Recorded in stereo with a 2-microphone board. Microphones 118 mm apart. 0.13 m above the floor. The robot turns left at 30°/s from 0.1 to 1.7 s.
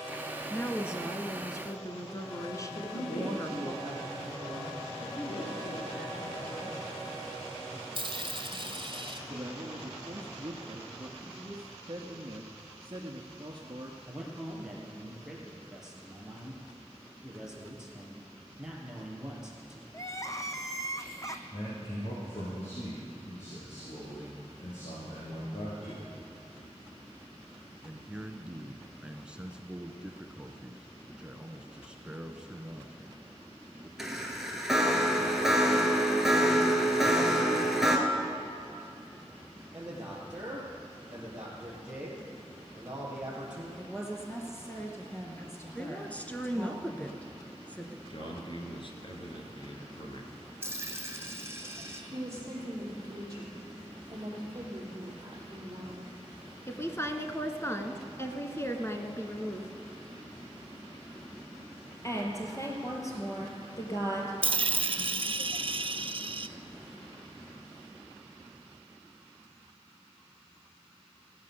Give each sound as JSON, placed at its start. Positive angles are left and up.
{"t": 0.5, "sound": "a woman speaking", "azimuth_deg": 145, "distance_m": 1.3}
{"t": 2.8, "sound": "a woman speaking", "side_deg": 80, "distance_m": 5.5}
{"t": 5.0, "sound": "a woman speaking", "side_deg": 60, "distance_m": 4.5}
{"t": 8.0, "sound": "a dropped coin", "side_deg": -45, "distance_m": 1.1}
{"t": 9.3, "sound": "a man speaking", "side_deg": -35, "distance_m": 1.5}
{"t": 14.1, "sound": "a man speaking", "side_deg": -5, "distance_m": 3.5}
{"t": 19.9, "sound": "crying", "side_deg": 30, "distance_m": 1.1}
{"t": 21.5, "sound": "a man speaking", "side_deg": 75, "distance_m": 5.0}
{"t": 27.8, "sound": "a man speaking", "side_deg": -10, "distance_m": 1.2}
{"t": 34.0, "sound": "a chime", "side_deg": -5, "distance_m": 2.0}
{"t": 39.7, "sound": "a man speaking", "side_deg": -10, "distance_m": 4.0}
{"t": 43.8, "sound": "a woman speaking", "side_deg": 25, "distance_m": 2.5}
{"t": 45.8, "sound": "a woman speaking", "side_deg": 10, "distance_m": 1.4}
{"t": 48.1, "sound": "a man speaking", "side_deg": 50, "distance_m": 2.0}
{"t": 50.6, "sound": "a dropped coin", "side_deg": -20, "distance_m": 2.0}
{"t": 52.1, "sound": "a woman speaking", "side_deg": -30, "distance_m": 5.0}
{"t": 56.7, "sound": "a woman speaking", "side_deg": 25, "distance_m": 1.3}
{"t": 62.0, "sound": "a woman speaking", "side_deg": 30, "distance_m": 3.0}
{"t": 64.4, "sound": "a dropped coin", "side_deg": -55, "distance_m": 0.6}